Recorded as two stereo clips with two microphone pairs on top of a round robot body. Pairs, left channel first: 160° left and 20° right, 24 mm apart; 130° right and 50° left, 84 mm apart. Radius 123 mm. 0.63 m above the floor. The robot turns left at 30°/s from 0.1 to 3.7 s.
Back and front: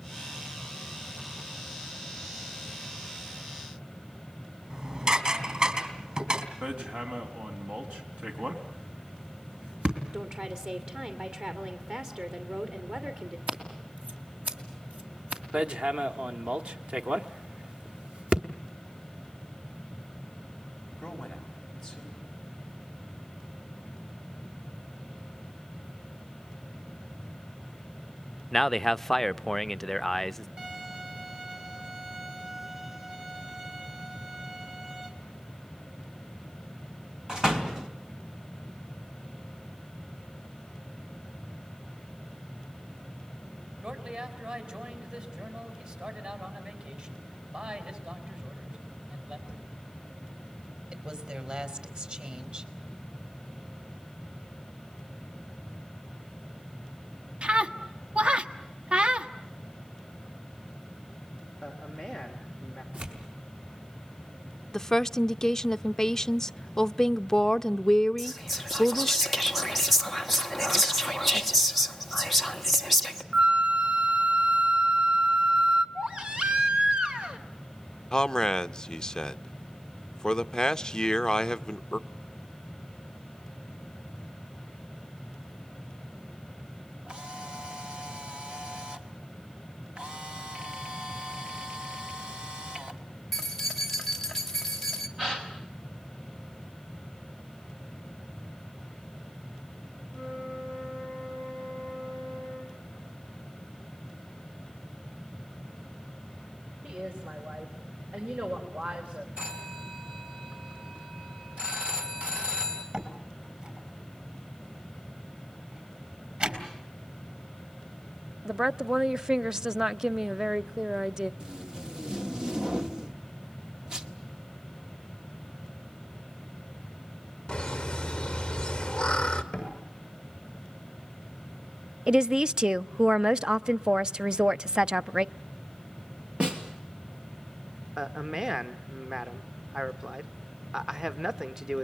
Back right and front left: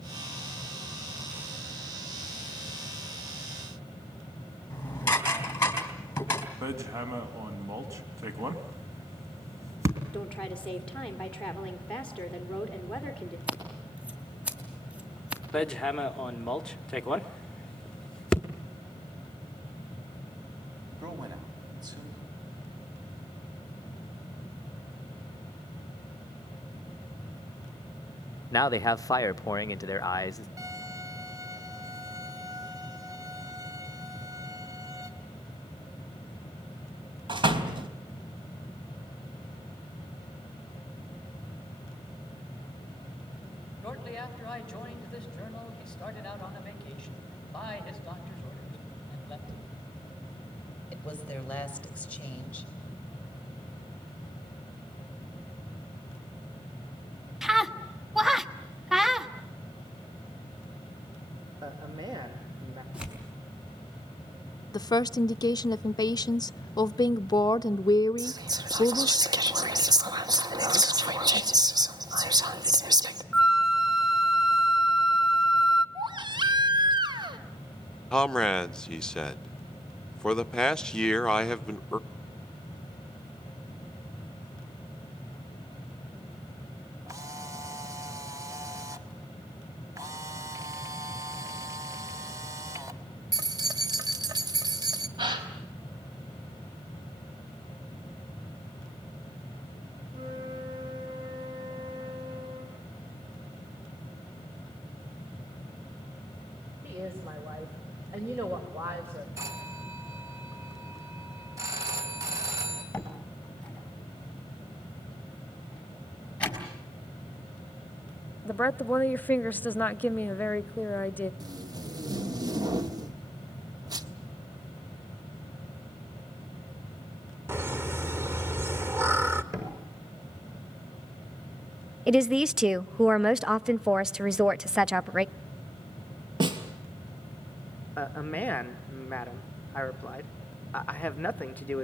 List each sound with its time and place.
4.7 s dishes clattering: 65° right, 3 m
6.6 s hammering: 5° right, 3 m
10.1 s a woman speaking: 50° right, 2.5 m
13.5 s scissors: 25° right, 2.5 m
15.5 s hammering: 50° right, 1.1 m
20.9 s a man speaking: 75° left, 5 m
28.5 s a man speaking: 140° right, 0.6 m
30.6 s a violin: 10° left, 3.5 m
37.3 s a door slam: 45° left, 3 m
43.8 s a man speaking: 50° right, 5.5 m
49.5 s a thud: 30° left, 6 m
50.9 s a woman speaking: 55° right, 4 m
57.4 s a scream: 20° right, 1.3 m
61.6 s a man speaking: 60° left, 3 m
62.9 s tearing paper: 30° right, 6 m
64.7 s a woman speaking: 150° right, 0.5 m
68.2 s whispering: 65° left, 1.5 m
73.3 s a flute: 30° right, 0.9 m
76.0 s a baby crying: 25° left, 1.4 m
78.1 s a man speaking: 125° left, 0.8 m
87.1 s a camera shutter: 15° left, 2 m
93.3 s keys jangling: 80° left, 2 m
95.2 s a gasp: 45° left, 5.5 m
100.1 s a flute: 35° left, 6.5 m
106.8 s a woman speaking: 5° right, 4 m
109.4 s a phone ringing: straight ahead, 4.5 m
112.9 s a door slam: 55° right, 5 m
118.5 s a woman speaking: 50° right, 0.7 m
121.4 s tape being pulled: 35° left, 1.6 m
127.5 s laughter: 100° left, 2 m
129.5 s a door slam: 95° left, 7.5 m
132.1 s a woman speaking: 5° right, 0.7 m
136.4 s a snare drum: 15° left, 3 m
138.0 s a man speaking: 45° right, 1.3 m